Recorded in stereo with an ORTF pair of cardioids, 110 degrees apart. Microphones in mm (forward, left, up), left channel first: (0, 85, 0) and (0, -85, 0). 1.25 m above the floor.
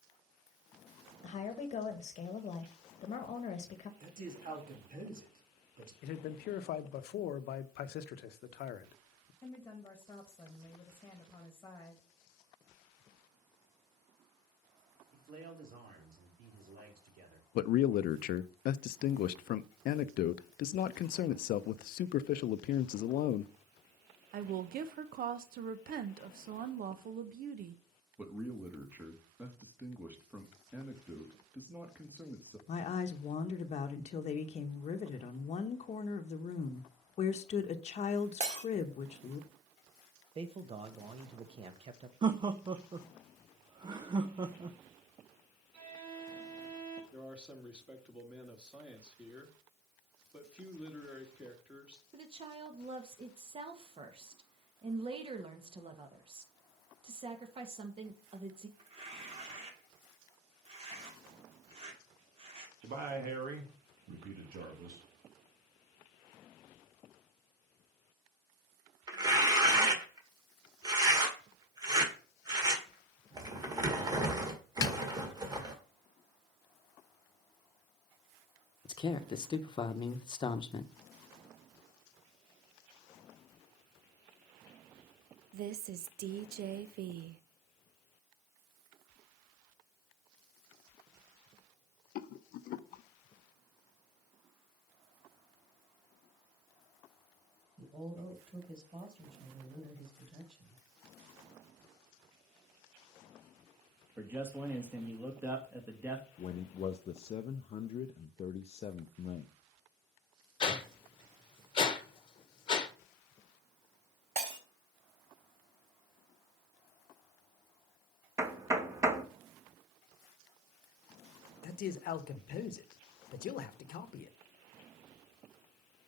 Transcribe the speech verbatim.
The higher we go in the scale of life, the more onerous becomes. That is how compared it. But it had been purified before by Pisistratus the tyrant. Henry Dunbar stopped suddenly with his hand upon his side. He flailed his arms and beat his legs together. But real literature, as distinguished from anecdote, does not concern itself with superficial appearances alone. I will give her cause to repent of so unlawful a beauty. But real literature, as distinguished from anecdote, does not concern itself. My eyes wandered about until they became riveted on one corner of the room, where stood a child's crib which... Faithful dog belonging to the camp kept up... There are some respectable men of science here, but few literary characters. But a child loves itself first, and later learns to love others. To sacrifice something of its... Goodbye, Harry, repeated Jarvis. Its character stupefied me with astonishment. This is D J V. The old oak took his foster children under his protection. For just one instant he looked up at the death... When it was the seven hundred thirty-seventh night. That is, I'll compose it, but you'll have to copy it.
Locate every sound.
1.2 s a woman speaking: 45° left, 1.2 m
4.0 s a man speaking: 55° right, 3 m
6.0 s a man speaking: 70° left, 0.8 m
9.4 s a woman speaking: 15° left, 2 m
15.1 s a man speaking: 65° right, 3.5 m
17.6 s a man speaking: 65° left, 0.6 m
24.3 s a woman speaking: 60° right, 1.0 m
28.2 s a man speaking: 10° right, 1.9 m
32.7 s a woman speaking: 45° left, 1.0 m
38.4 s breaking glass: 40° right, 2 m
40.4 s a man speaking: 35° right, 1.2 m
42.2 s laughter: 30° right, 0.6 m
45.7 s a violin: 70° right, 3 m
47.1 s a man speaking: 5° right, 2 m
52.1 s a woman speaking: 35° right, 1.8 m
58.8 s tearing paper: 35° right, 3 m
62.8 s a man speaking: 65° right, 1.7 m
69.1 s tearing paper: 25° right, 1.9 m
74.8 s a snare drum: 25° left, 0.5 m
78.8 s a man speaking: 30° left, 1.1 m
85.5 s a woman speaking: 65° right, 0.6 m
92.2 s a rattle: 65° left, 0.6 m
97.8 s a woman speaking: 40° right, 4.5 m
104.2 s a man speaking: 10° right, 1.9 m
106.4 s a man speaking: 40° left, 0.5 m
110.6 s a whoosh: 30° left, 1.3 m
114.3 s breaking glass: 45° right, 4 m
118.4 s knocking: 20° right, 1.3 m
121.6 s a man speaking: 65° left, 0.9 m